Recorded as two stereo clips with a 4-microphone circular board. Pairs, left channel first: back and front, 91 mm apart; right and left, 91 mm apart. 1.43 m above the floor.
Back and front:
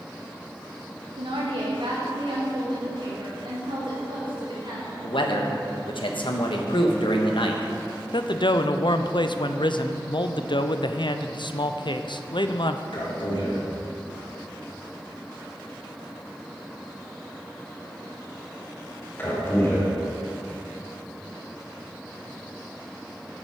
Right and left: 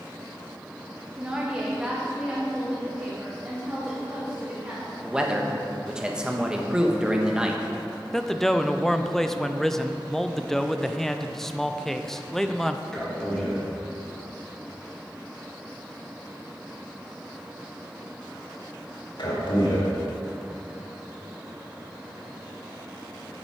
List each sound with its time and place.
1.2 s a woman speaking: 10° left, 1.1 m
5.0 s a man speaking: 170° left, 1.1 m
8.1 s a man speaking: 175° right, 0.5 m
12.9 s a man speaking: 175° right, 2.5 m
19.2 s a man speaking: 115° right, 2.5 m